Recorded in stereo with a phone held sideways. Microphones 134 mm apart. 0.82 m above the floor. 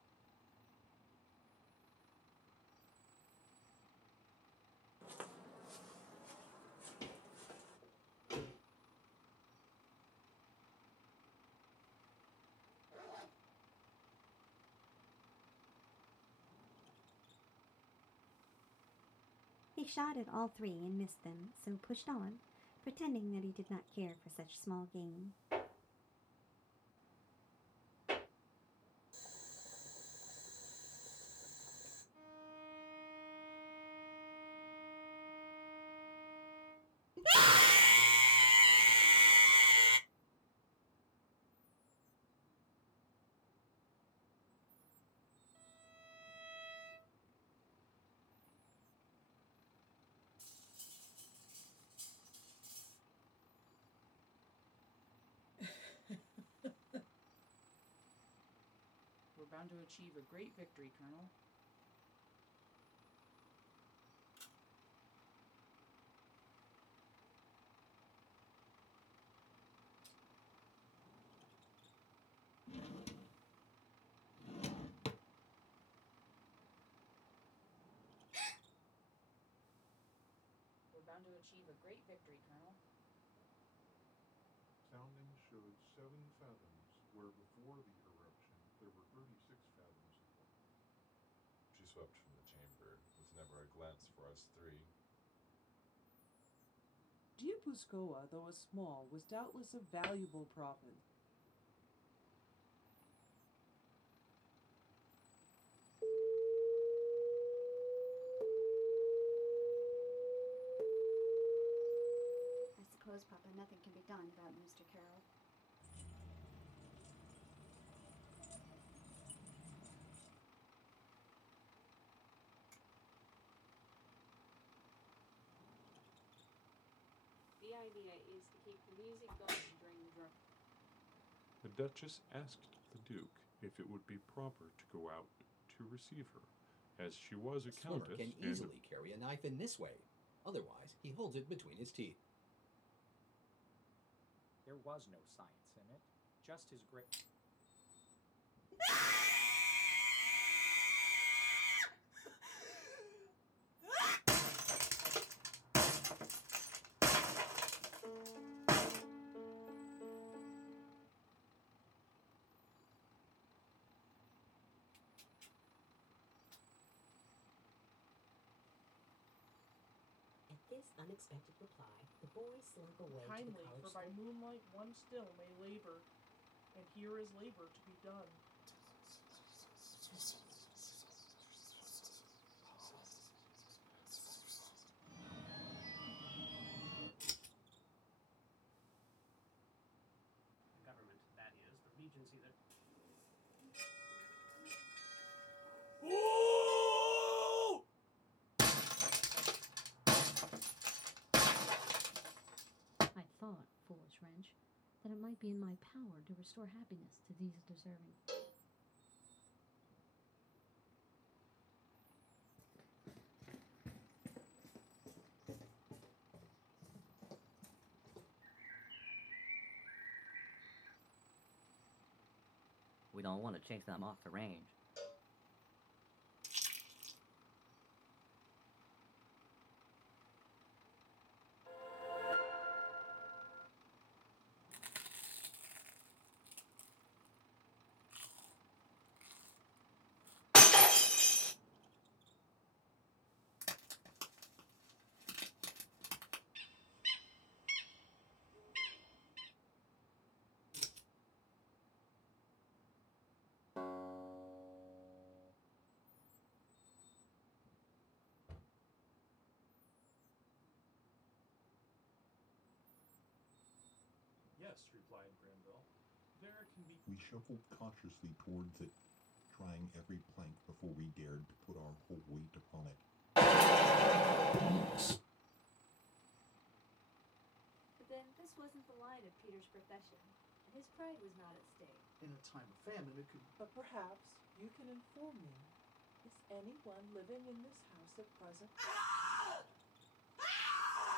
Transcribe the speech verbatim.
He shot at all three and missed them, so pushed on, pretending that he did not care for such small game. We're bound to achieve a great victory, Colonel. We're bound to achieve a great victory, Colonel. Sounding showed seven fathoms, where before the eruption there were thirty-six fathoms of water. She swept from the chamber, with never a glance for us three. Diapuscoa, though a small, was doubtless a valuable province. I suppose, Papa, nothing can be done about Mister Carroll. The idea is to keep the music going during the drum. The Duchess asked the Duke if it would be proper to go out to receive her, as she was a, a countess. Swimmer can easily and... carry a knife in this way. Otherwise, he holds it between his teeth. There was no science in it, just his great... This unexpected reply, the boy slunk away Kindly, to the college for by school. Moonlight one still may labor, and here is labor to be done. The government, that is, the regency that... I thought, foolish wrench, that it might be in my power to restore happiness to these deserving. We don't want to chase them off the range. Yes, replied Granville. There can be... We shuffled cautiously towards it, trying every plank before we dared to put our whole weight upon it. But then, this wasn't the line of Peter's profession, and his pride was not at stake. In a time of famine, it could... But perhaps you can inform me. Is anyone living in this house at present?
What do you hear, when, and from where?
5.0 s footsteps: 15° right (ahead or behind), 0.9 m; by 7.8 s 20° left (ahead or behind), 2.5 m
6.9 s a door slam: 25° left (ahead or behind), 1.6 m
12.9 s a zipper: 15° right (ahead or behind), 2.5 m
19.8 s a woman speaking: 10° left (ahead or behind), 0.6 m
25.5 s hammering: 5° right (ahead or behind), 2.5 m
29.1 s boiling: 40° right (ahead or behind), 1.2 m
32.1 s a violin: 60° right (ahead or behind), 1.4 m
37.2 s a scream: 40° right (ahead or behind), 0.7 m
45.5 s a violin: 10° right (ahead or behind), 0.7 m
50.4 s cutlery clinking: 40° right (ahead or behind), 1.1 m
55.6 s a giggle: 40° left (ahead or behind), 1.3 m
59.4 s a woman speaking: centre (ahead or behind), 1.4 m
64.4 s a camera shutter: 25° left (ahead or behind), 2.5 m
70.0 s crushing: 25° left (ahead or behind), 2 m
72.7 s a drawer: 55° left (ahead or behind), 0.5 m
78.3 s a gasp: 75° right (ahead or behind), 1.2 m
80.9 s a woman speaking: 20° left (ahead or behind), 2.5 m
84.8 s a man speaking: 10° right (ahead or behind), 2.0 m
91.7 s a man speaking: 25° left (ahead or behind), 2.5 m
97.4 s a woman speaking: 40° left (ahead or behind), 0.7 m
100.0 s a cupboard door: 10° right (ahead or behind), 0.5 m
106.0 s an alarm: centre (ahead or behind), 1.8 m
112.8 s a woman speaking: centre (ahead or behind), 1.7 m
115.8 s keys jangling: 60° left (ahead or behind), 0.8 m
122.7 s a finger snap: 5° right (ahead or behind), 2.5 m
127.6 s a woman speaking: 30° left (ahead or behind), 2.5 m
129.3 s a crack: 25° left (ahead or behind), 2 m
131.6 s a man speaking: centre (ahead or behind), 0.6 m
137.7 s a man speaking: 60° right (ahead or behind), 0.8 m
144.7 s a man speaking: centre (ahead or behind), 0.5 m
147.1 s crushing: 70° right (ahead or behind), 0.9 m
148.7 s a scream: 25° left (ahead or behind), 1.2 m
154.3 s breaking glass: 20° right (ahead or behind), 0.7 m
158.0 s a piano: 25° left (ahead or behind), 1.8 m
164.9 s tearing paper: 5° right (ahead or behind), 1.8 m
170.5 s a woman speaking: 30° left (ahead or behind), 2.5 m
173.1 s a woman speaking: 10° left (ahead or behind), 1.0 m
178.7 s whispering: 30° left (ahead or behind), 0.5 m
185.0 s a phone ringing: 25° right (ahead or behind), 1.2 m
187.2 s scissors: 75° left (ahead or behind), 0.9 m
190.7 s a man speaking: 5° right (ahead or behind), 3 m
192.7 s a chime: 80° right, 1.4 m
196.0 s a scream: 20° left (ahead or behind), 1.6 m
198.6 s breaking glass: 30° right (ahead or behind), 0.8 m
203.2 s a woman speaking: 5° right (ahead or behind), 0.6 m
208.3 s a cowbell: 30° right (ahead or behind), 1.9 m
212.6 s running footsteps: 10° right (ahead or behind), 0.9 m; by 218.3 s 30° left (ahead or behind), 2.5 m
218.4 s a bird: 30° right (ahead or behind), 1.1 m
223.1 s a man speaking: 10° right (ahead or behind), 0.5 m
225.0 s a cowbell: 20° right (ahead or behind), 2.5 m
226.4 s a splash: 60° right (ahead or behind), 0.6 m
231.7 s a whoosh: 40° left (ahead or behind), 1.3 m
234.7 s chewing: 15° right (ahead or behind), 0.5 m
240.5 s breaking glass: 10° left (ahead or behind), 0.7 m
243.6 s a crack: 20° right (ahead or behind), 1.6 m
246.6 s a bird: 70° right (ahead or behind), 1.1 m
250.7 s scissors: 55° right (ahead or behind), 0.7 m
253.8 s a guitar: 5° right (ahead or behind), 0.9 m
258.5 s a cupboard door: 10° right (ahead or behind), 3 m
264.6 s a man speaking: 25° right (ahead or behind), 2.5 m
267.1 s a man speaking: 65° left (ahead or behind), 0.9 m
273.4 s a drill: 35° left (ahead or behind), 1.9 m
278.0 s a woman speaking: 25° left (ahead or behind), 2 m
282.2 s a man speaking: 20° right (ahead or behind), 2 m
283.6 s a woman speaking: 10° right (ahead or behind), 2 m
288.8 s a scream: 25° left (ahead or behind), 2 m